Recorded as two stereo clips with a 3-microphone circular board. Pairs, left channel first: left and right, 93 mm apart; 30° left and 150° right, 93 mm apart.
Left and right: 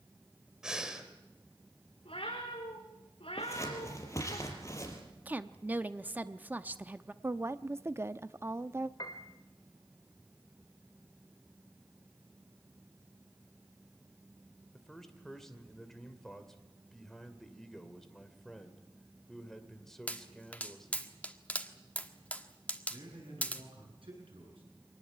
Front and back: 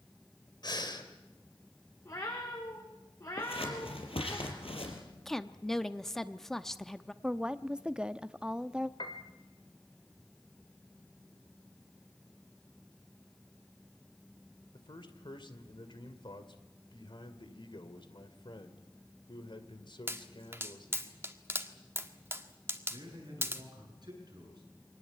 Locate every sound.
0.6 s breathing: 5° right, 2.5 m
2.0 s a cat meowing: 80° left, 5 m
3.4 s scissors: 35° left, 4.5 m
5.2 s a woman speaking: 50° right, 0.7 m
7.2 s a woman speaking: 85° right, 0.6 m
9.0 s a piano: 55° left, 2.0 m
14.7 s a man speaking: 5° left, 2.5 m
20.1 s a pop: 160° left, 1.4 m
22.9 s a man speaking: 110° right, 9 m